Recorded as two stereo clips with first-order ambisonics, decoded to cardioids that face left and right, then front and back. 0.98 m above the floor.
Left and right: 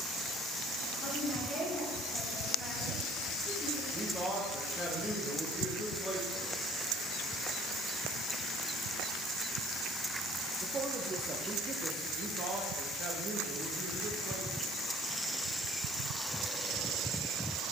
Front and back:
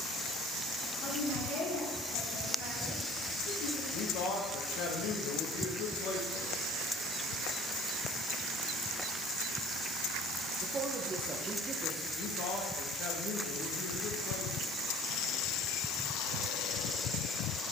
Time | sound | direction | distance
1.0 | a woman speaking | 20° left | 2 m
3.9 | a man speaking | 5° left | 1.2 m
10.6 | a man speaking | 135° right | 0.6 m
12.2 | a man speaking | 35° right | 1.1 m